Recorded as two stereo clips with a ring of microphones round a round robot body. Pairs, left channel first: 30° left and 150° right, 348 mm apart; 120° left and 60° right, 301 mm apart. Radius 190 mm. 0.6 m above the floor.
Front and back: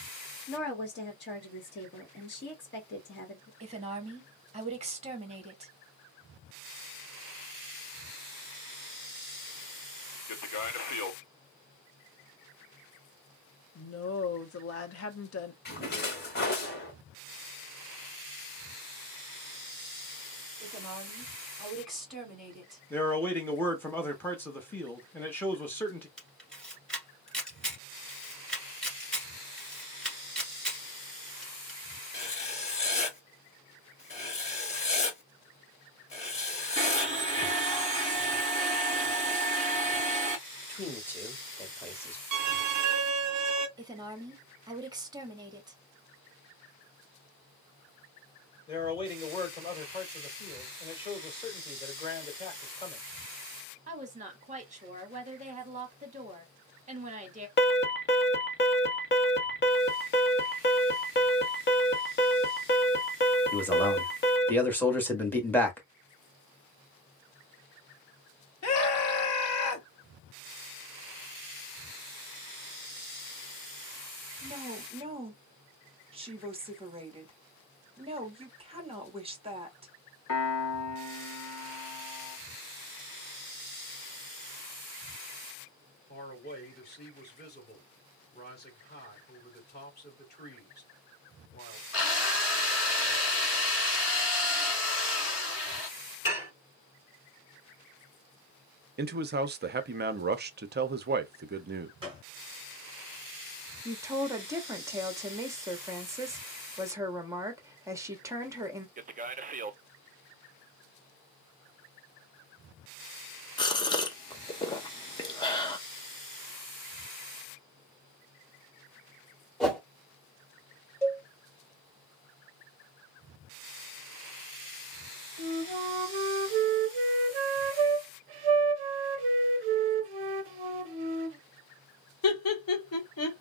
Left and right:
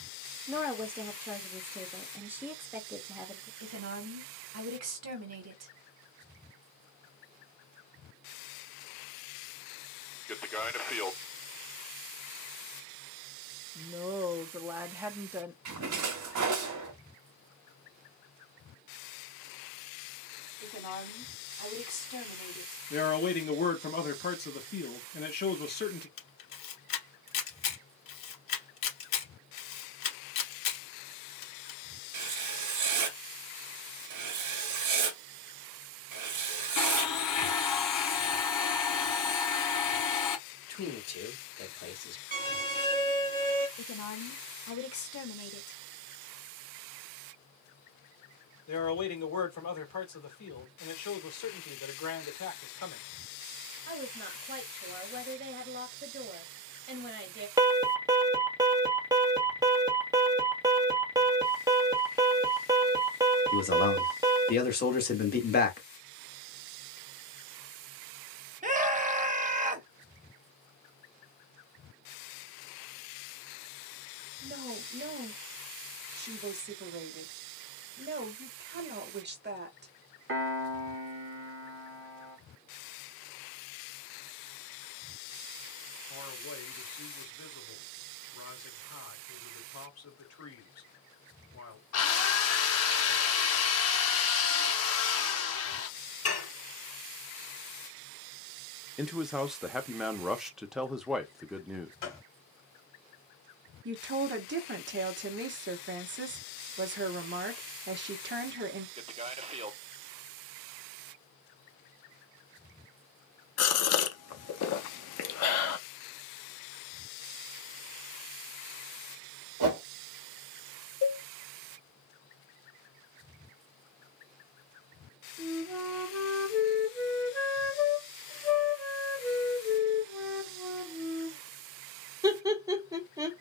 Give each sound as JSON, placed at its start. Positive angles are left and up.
{"t": 0.5, "sound": "a woman speaking", "azimuth_deg": 20, "distance_m": 1.3}
{"t": 3.6, "sound": "a woman speaking", "azimuth_deg": -80, "distance_m": 1.2}
{"t": 10.3, "sound": "a man speaking", "azimuth_deg": 35, "distance_m": 1.0}
{"t": 13.8, "sound": "a woman speaking", "azimuth_deg": 20, "distance_m": 0.9}
{"t": 15.7, "sound": "a splash", "azimuth_deg": -30, "distance_m": 1.1}
{"t": 20.6, "sound": "a woman speaking", "azimuth_deg": 120, "distance_m": 2.5}
{"t": 22.9, "sound": "a man speaking", "azimuth_deg": 110, "distance_m": 1.0}
{"t": 26.2, "sound": "a camera shutter", "azimuth_deg": 120, "distance_m": 1.3}
{"t": 32.1, "sound": "writing", "azimuth_deg": -40, "distance_m": 1.1}
{"t": 36.8, "sound": "a blender", "azimuth_deg": 140, "distance_m": 1.3}
{"t": 40.7, "sound": "a man speaking", "azimuth_deg": 110, "distance_m": 1.3}
{"t": 42.3, "sound": "a violin", "azimuth_deg": -120, "distance_m": 0.8}
{"t": 43.8, "sound": "a woman speaking", "azimuth_deg": 135, "distance_m": 1.0}
{"t": 48.7, "sound": "a man speaking", "azimuth_deg": 105, "distance_m": 2.0}
{"t": 53.9, "sound": "a woman speaking", "azimuth_deg": -90, "distance_m": 1.3}
{"t": 57.6, "sound": "an alarm", "azimuth_deg": 5, "distance_m": 1.3}
{"t": 63.5, "sound": "a man speaking", "azimuth_deg": 110, "distance_m": 1.3}
{"t": 68.6, "sound": "a scream", "azimuth_deg": 0, "distance_m": 1.3}
{"t": 74.4, "sound": "a woman speaking", "azimuth_deg": -85, "distance_m": 1.3}
{"t": 80.3, "sound": "a piano", "azimuth_deg": -15, "distance_m": 1.1}
{"t": 86.1, "sound": "a man speaking", "azimuth_deg": 90, "distance_m": 2.5}
{"t": 91.9, "sound": "a drill", "azimuth_deg": 85, "distance_m": 2.0}
{"t": 96.2, "sound": "dishes clattering", "azimuth_deg": 85, "distance_m": 2.0}
{"t": 99.0, "sound": "a man speaking", "azimuth_deg": -145, "distance_m": 0.6}
{"t": 102.0, "sound": "a gunshot", "azimuth_deg": 135, "distance_m": 1.2}
{"t": 103.8, "sound": "a woman speaking", "azimuth_deg": -75, "distance_m": 1.0}
{"t": 109.0, "sound": "a man speaking", "azimuth_deg": -105, "distance_m": 0.6}
{"t": 113.6, "sound": "a gasp", "azimuth_deg": 105, "distance_m": 0.7}
{"t": 119.6, "sound": "a whoosh", "azimuth_deg": -60, "distance_m": 1.0}
{"t": 121.0, "sound": "a cowbell", "azimuth_deg": 110, "distance_m": 1.9}
{"t": 125.4, "sound": "a flute", "azimuth_deg": -150, "distance_m": 0.6}
{"t": 132.2, "sound": "laughter", "azimuth_deg": 15, "distance_m": 1.1}